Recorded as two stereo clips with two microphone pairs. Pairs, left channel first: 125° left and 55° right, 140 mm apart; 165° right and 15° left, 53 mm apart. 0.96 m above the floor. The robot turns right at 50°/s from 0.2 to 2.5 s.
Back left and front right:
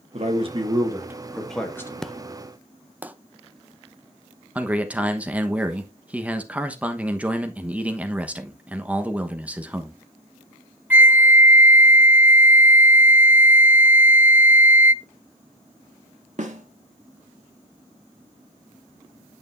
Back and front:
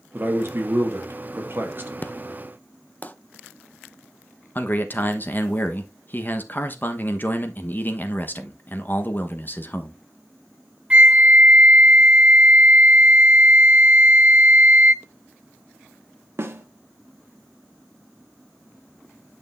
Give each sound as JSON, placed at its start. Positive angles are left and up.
{"t": 0.1, "sound": "a man speaking", "azimuth_deg": -25, "distance_m": 1.7}
{"t": 2.0, "sound": "an explosion", "azimuth_deg": -155, "distance_m": 0.6}
{"t": 4.5, "sound": "a man speaking", "azimuth_deg": -135, "distance_m": 1.1}
{"t": 10.9, "sound": "a flute", "azimuth_deg": 5, "distance_m": 0.7}
{"t": 16.4, "sound": "a snare drum", "azimuth_deg": -25, "distance_m": 1.4}